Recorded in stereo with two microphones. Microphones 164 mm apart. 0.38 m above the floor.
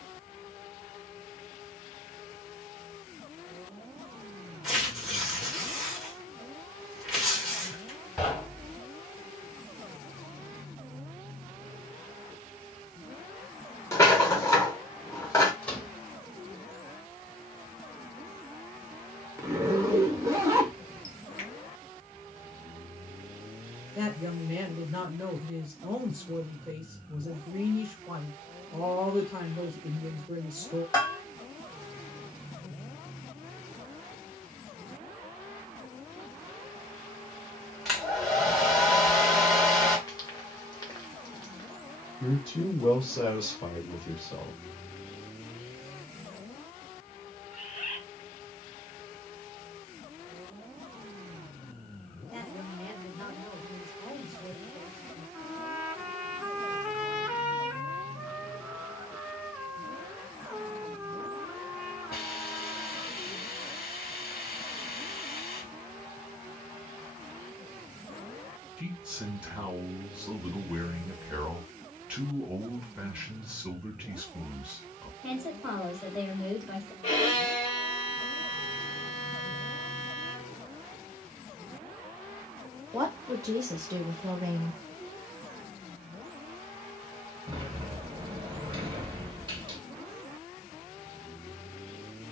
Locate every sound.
4.6 s tearing paper: centre (ahead or behind), 1.3 m
8.2 s knocking: 15° left (ahead or behind), 1.6 m
13.9 s a rattle: 20° left (ahead or behind), 0.7 m
15.6 s a microwave: 10° left (ahead or behind), 0.9 m
19.4 s a zipper: 20° right (ahead or behind), 0.7 m
21.4 s a finger snap: 15° right (ahead or behind), 1.0 m
23.9 s a woman speaking: 10° right (ahead or behind), 1.1 m
30.9 s a bell: 25° left (ahead or behind), 1.1 m
37.9 s a hair dryer: centre (ahead or behind), 1.5 m
40.1 s frying: 25° left (ahead or behind), 0.8 m
42.2 s a man speaking: 35° left (ahead or behind), 1.5 m
47.5 s a bird: 60° left (ahead or behind), 1.1 m
52.3 s a woman speaking: centre (ahead or behind), 1.2 m
55.3 s a trumpet: 5° right (ahead or behind), 0.6 m
62.1 s a hiss: 80° left, 0.6 m
68.8 s a man speaking: 5° right (ahead or behind), 1.2 m
75.2 s a woman speaking: 5° right (ahead or behind), 1.4 m
77.0 s a violin: 45° left (ahead or behind), 1.0 m
82.9 s a woman speaking: 20° right (ahead or behind), 0.9 m
87.5 s a sliding door: 30° right (ahead or behind), 0.8 m